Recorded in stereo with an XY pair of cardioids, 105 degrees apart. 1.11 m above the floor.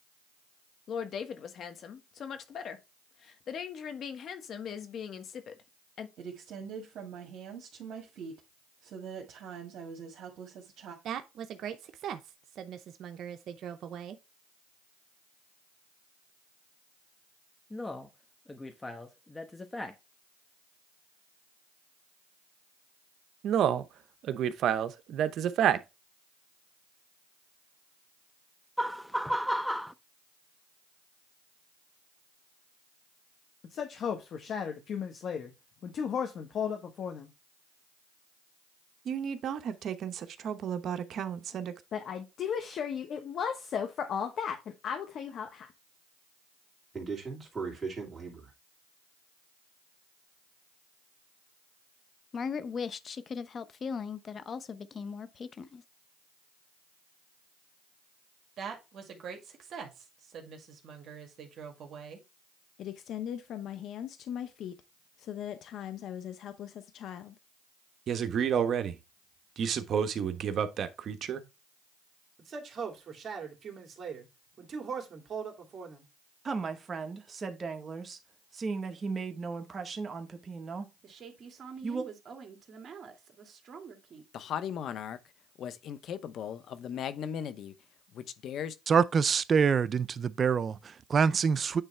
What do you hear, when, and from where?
0.9 s a woman speaking: 60° left, 1.3 m
6.2 s a woman speaking: 70° right, 1.8 m
11.1 s a woman speaking: 65° right, 0.7 m
17.7 s a man speaking: 20° left, 1.1 m
23.4 s a man speaking: 65° right, 0.7 m
28.8 s laughter: straight ahead, 0.5 m
33.6 s a man speaking: 60° left, 1.2 m
39.0 s a woman speaking: 55° right, 0.9 m
41.9 s a woman speaking: 60° left, 1.2 m
46.9 s a man speaking: 25° right, 3 m
52.3 s a woman speaking: 45° left, 0.8 m
58.6 s a woman speaking: 60° right, 1.9 m
62.8 s a woman speaking: 70° left, 0.7 m
68.1 s a man speaking: 55° right, 1.1 m
72.4 s a man speaking: 50° right, 2.5 m
76.5 s a woman speaking: 35° right, 1.4 m
81.0 s a woman speaking: 45° right, 2 m
84.3 s a man speaking: 65° left, 0.8 m
88.9 s a man speaking: 40° right, 0.5 m